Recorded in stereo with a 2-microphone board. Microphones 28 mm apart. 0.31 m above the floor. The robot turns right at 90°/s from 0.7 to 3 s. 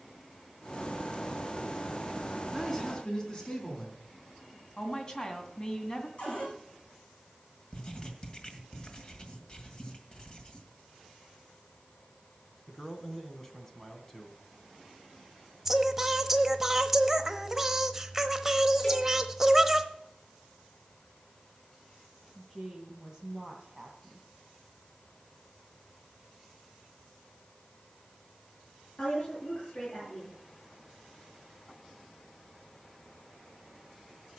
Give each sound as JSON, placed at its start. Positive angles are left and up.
{"t": 2.5, "sound": "a man speaking", "azimuth_deg": -5, "distance_m": 3.5}
{"t": 4.8, "sound": "a woman speaking", "side_deg": 30, "distance_m": 2.5}
{"t": 6.2, "sound": "a cupboard door", "side_deg": 50, "distance_m": 5.0}
{"t": 7.7, "sound": "writing", "side_deg": 35, "distance_m": 1.8}
{"t": 12.7, "sound": "a man speaking", "side_deg": 10, "distance_m": 2.5}
{"t": 15.7, "sound": "singing", "side_deg": -10, "distance_m": 0.9}
{"t": 18.8, "sound": "a cowbell", "side_deg": 25, "distance_m": 5.0}
{"t": 22.4, "sound": "a woman speaking", "side_deg": 0, "distance_m": 1.9}
{"t": 29.0, "sound": "a woman speaking", "side_deg": 45, "distance_m": 7.0}